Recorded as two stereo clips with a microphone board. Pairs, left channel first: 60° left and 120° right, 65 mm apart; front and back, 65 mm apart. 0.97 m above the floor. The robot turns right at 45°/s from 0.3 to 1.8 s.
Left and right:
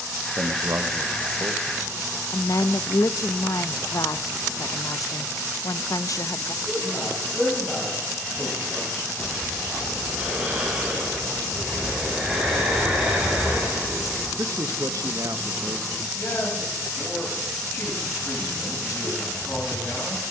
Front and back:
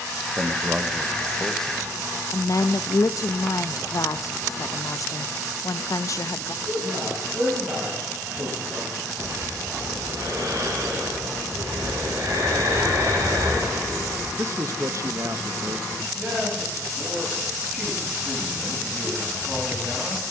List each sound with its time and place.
0.4 s a man speaking: 140° right, 1.0 m; by 1.9 s 75° right, 1.0 m
2.3 s a woman speaking: 30° left, 0.6 m
6.6 s a man speaking: 140° left, 6.5 m
9.2 s breathing: 160° left, 9 m
14.4 s a man speaking: 145° right, 0.8 m
16.2 s a man speaking: 105° left, 7.5 m